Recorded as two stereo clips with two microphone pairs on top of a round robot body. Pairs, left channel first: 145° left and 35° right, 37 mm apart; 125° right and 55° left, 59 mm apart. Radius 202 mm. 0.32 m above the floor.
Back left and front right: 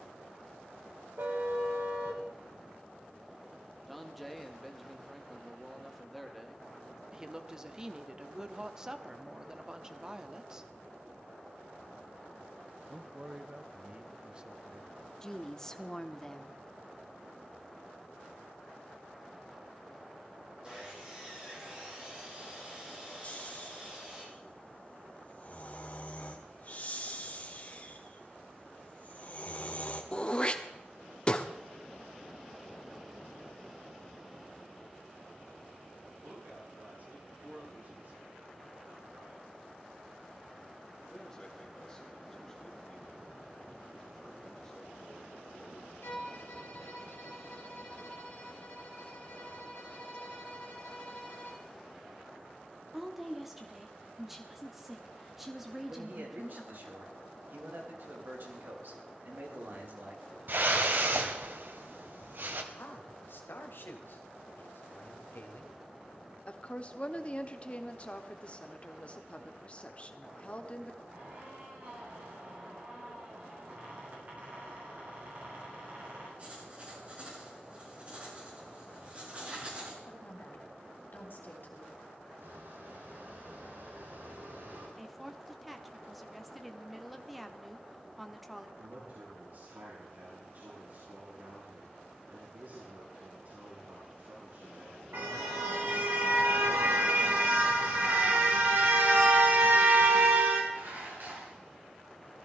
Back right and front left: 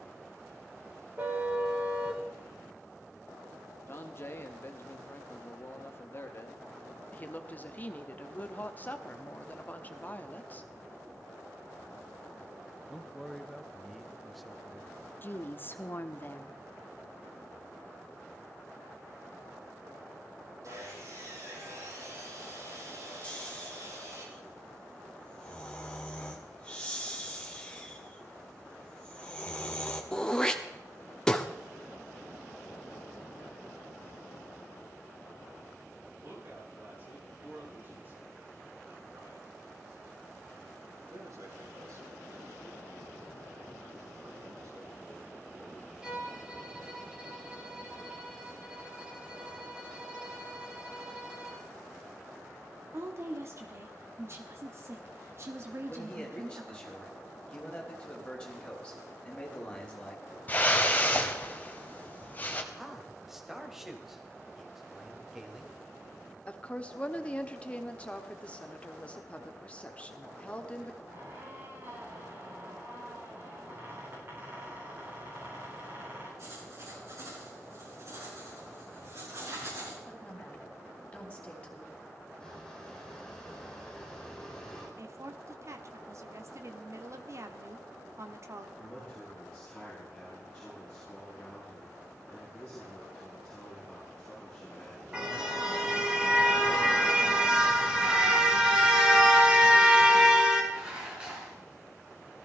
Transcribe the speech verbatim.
John Jay and Benjamin Franklin were well enough in their day. He looked as if he needed a good hot supper more than a bunch of violets. Don't worry about me, he said later. Judy swarmed them. Yesterday, when she wasn't sick, she was raging. When he had reached the shore, he went up into a birchen copse and made the lions lie. Ah, star shoots, he exclaimed gaily. Of course, one of the entertainments offered the senator was a public reception held in the... But no matter. Don't stay too long. A fourth detachment was arrested in the middle of the avenue on the trolley. Mudtail was tired of having the children swarm around him, and Lizzie worked him to tell her about the trouble she had.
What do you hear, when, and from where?
1.2 s a car horn: 10° right, 2 m
3.9 s a man speaking: 130° right, 2.0 m
7.1 s a woman speaking: 100° right, 1.3 m
12.9 s a man speaking: 55° right, 0.9 m
15.2 s a woman speaking: 150° right, 1.1 m
20.6 s sawing: 25° left, 9.5 m
23.2 s snoring: 170° left, 2.5 m
30.1 s throat clearing: 175° left, 1.5 m
36.1 s a woman speaking: straight ahead, 9.5 m
41.1 s a man speaking: 65° left, 6.5 m
46.0 s a violin: 130° left, 3.5 m
52.9 s a woman speaking: 45° left, 1.5 m
55.9 s a man speaking: 55° right, 4 m
60.5 s a whoosh: 65° right, 1.4 m
62.7 s a man speaking: 140° left, 2 m
66.5 s a woman speaking: straight behind, 1.6 m
71.1 s a squeak: 5° left, 8 m
76.4 s writing: 15° left, 5.5 m
80.1 s a woman speaking: 165° left, 3.5 m
82.4 s a squeak: 50° right, 10 m
85.0 s a woman speaking: 55° left, 1.3 m
88.8 s a man speaking: 45° right, 5.5 m
95.1 s a car horn: 20° right, 3 m
100.7 s dishes clattering: 20° right, 4.5 m